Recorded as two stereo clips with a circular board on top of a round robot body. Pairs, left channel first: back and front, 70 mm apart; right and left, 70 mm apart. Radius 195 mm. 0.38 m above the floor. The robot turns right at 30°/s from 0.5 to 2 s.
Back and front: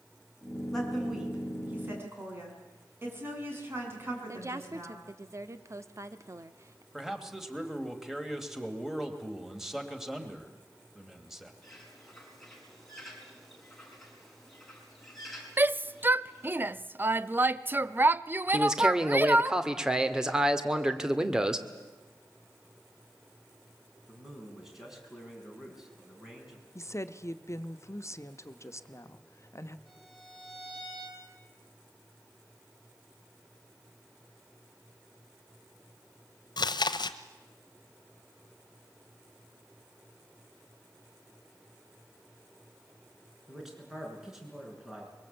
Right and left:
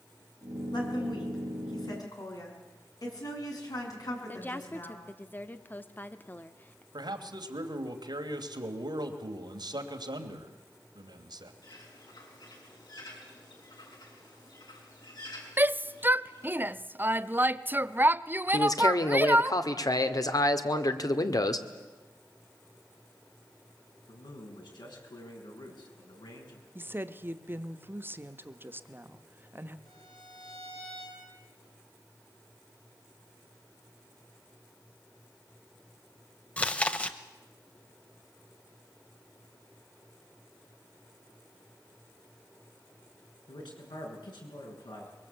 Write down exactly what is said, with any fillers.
Let them weep, he said to Kolya. It's no use trying to comfort them. So Jasper took the deserted post by the pillar. Perhaps this river will carry us to a whirlpool and suck us under, the men said. Mister Penis, I'd like to wrap you in a burrito. He was carrying away the coffee tray, and his eyes wandered to the windows. The moon was just clearing the roofs from the range. He said he had been with Lucy until just now, and had... To which the barber kitchen boy replied,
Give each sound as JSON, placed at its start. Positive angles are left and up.
{"t": 0.7, "sound": "a woman speaking", "azimuth_deg": -95, "distance_m": 7.0}
{"t": 4.3, "sound": "a woman speaking", "azimuth_deg": -30, "distance_m": 1.1}
{"t": 6.9, "sound": "a man speaking", "azimuth_deg": 85, "distance_m": 2.5}
{"t": 11.6, "sound": "a bird", "azimuth_deg": -95, "distance_m": 6.5}
{"t": 15.6, "sound": "a shout", "azimuth_deg": 45, "distance_m": 0.9}
{"t": 18.5, "sound": "a man speaking", "azimuth_deg": -80, "distance_m": 1.9}
{"t": 24.1, "sound": "a man speaking", "azimuth_deg": -85, "distance_m": 6.5}
{"t": 26.8, "sound": "a woman speaking", "azimuth_deg": 145, "distance_m": 1.3}
{"t": 29.9, "sound": "a violin", "azimuth_deg": -100, "distance_m": 8.5}
{"t": 36.6, "sound": "chewing", "azimuth_deg": -160, "distance_m": 0.8}
{"t": 43.5, "sound": "a man speaking", "azimuth_deg": -85, "distance_m": 6.5}